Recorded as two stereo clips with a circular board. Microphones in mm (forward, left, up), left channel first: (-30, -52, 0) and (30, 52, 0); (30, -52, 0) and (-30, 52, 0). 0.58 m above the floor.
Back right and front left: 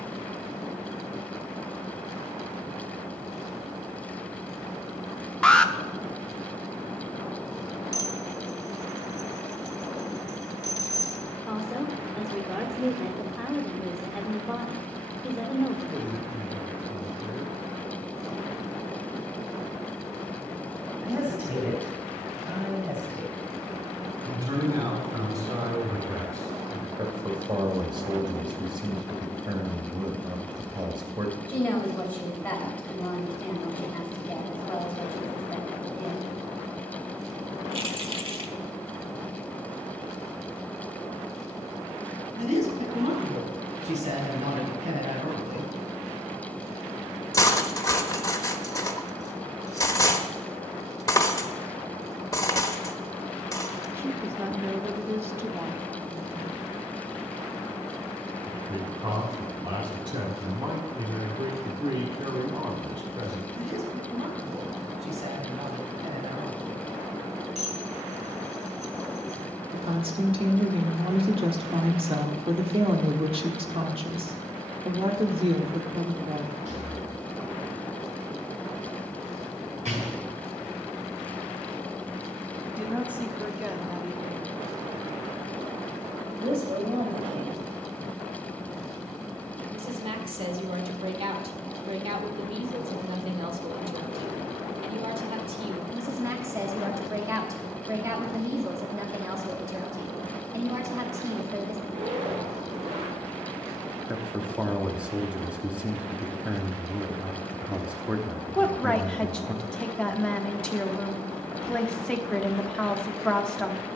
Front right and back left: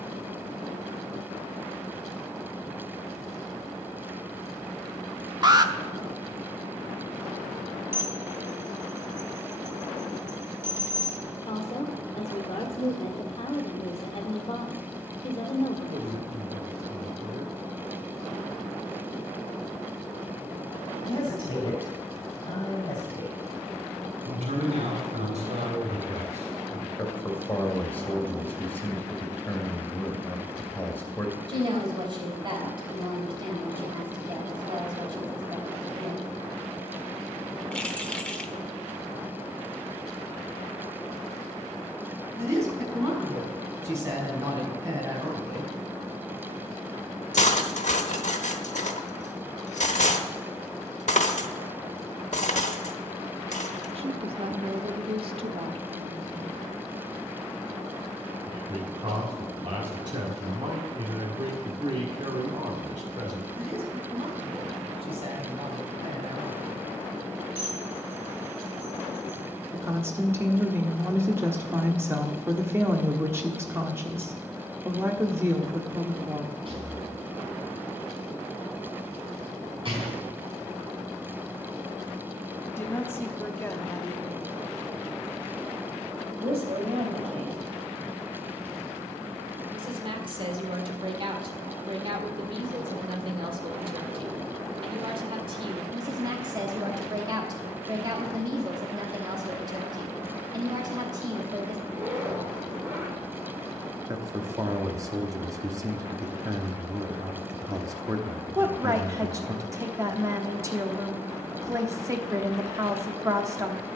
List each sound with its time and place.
5.4 s an alarm: 160° left, 0.7 m
7.9 s dishes clattering: 175° right, 1.2 m
11.5 s a woman speaking: 20° right, 1.8 m
15.9 s a man speaking: 135° left, 1.5 m
21.0 s a woman speaking: 10° right, 2 m
24.2 s a man speaking: 115° left, 3 m
27.0 s a man speaking: 10° left, 2 m
31.5 s a woman speaking: 165° left, 3 m
37.7 s keys jangling: 20° left, 1.0 m
42.4 s a man speaking: 55° left, 4.5 m
47.3 s cutlery clinking: 60° right, 1.1 m
54.0 s a woman speaking: 125° left, 0.9 m
58.5 s a man speaking: 90° left, 1.8 m
63.5 s a man speaking: 80° left, 4 m
67.5 s dishes clattering: 45° left, 6 m
69.7 s a woman speaking: 60° left, 1.3 m
76.7 s a rattle: 75° left, 4.5 m
82.7 s a woman speaking: 10° right, 1.0 m
86.4 s a woman speaking: 90° left, 3 m
89.7 s a woman speaking: 85° left, 1.6 m
95.9 s a woman speaking: 105° left, 1.2 m
101.9 s a zipper: 50° left, 2 m
104.1 s a man speaking: 130° left, 1.1 m
108.5 s a woman speaking: 165° left, 1.1 m